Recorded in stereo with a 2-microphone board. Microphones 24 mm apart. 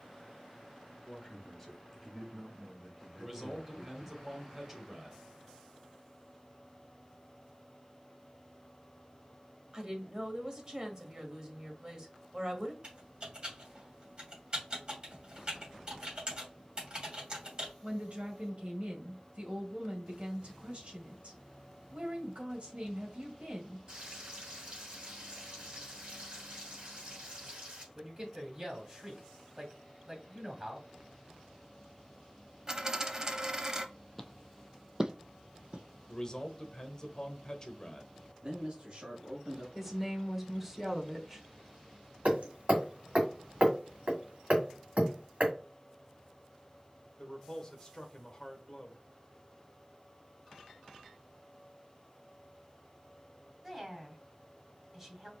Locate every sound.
1.1 s a man speaking: 20° left (ahead or behind), 1.4 m; by 4.2 s 10° right (ahead or behind), 2 m
3.2 s a man speaking: 15° right (ahead or behind), 1.9 m
9.7 s a woman speaking: 30° right (ahead or behind), 1.6 m
12.8 s typing on a keyboard: 40° right (ahead or behind), 2.5 m
17.8 s a woman speaking: 55° right (ahead or behind), 1.8 m
23.9 s frying: 45° right (ahead or behind), 3 m
27.9 s a man speaking: 25° right (ahead or behind), 2.5 m
32.7 s a dropped coin: 25° right (ahead or behind), 0.7 m
34.2 s footsteps: centre (ahead or behind), 0.7 m; by 35.8 s 55° right (ahead or behind), 1.0 m
36.1 s a man speaking: 30° left (ahead or behind), 1.1 m
38.4 s a man speaking: 45° right (ahead or behind), 2 m
39.8 s a woman speaking: 5° right (ahead or behind), 1.2 m
42.2 s hammering: 65° right (ahead or behind), 2.0 m
47.2 s a man speaking: 30° left (ahead or behind), 1.3 m
53.6 s a woman speaking: 15° right (ahead or behind), 2.5 m